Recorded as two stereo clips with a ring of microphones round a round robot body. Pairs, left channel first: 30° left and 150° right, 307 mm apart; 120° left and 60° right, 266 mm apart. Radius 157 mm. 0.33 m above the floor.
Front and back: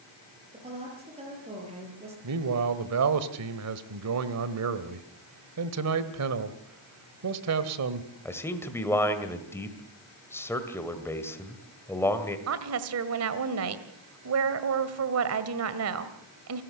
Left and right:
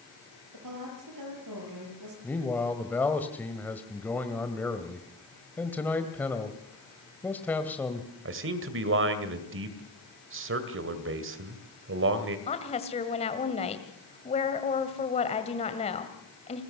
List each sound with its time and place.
0.5 s a woman speaking: 80° right, 7 m
2.2 s a man speaking: 155° right, 1.5 m
8.2 s a man speaking: 50° right, 2 m
12.5 s a woman speaking: 175° right, 1.7 m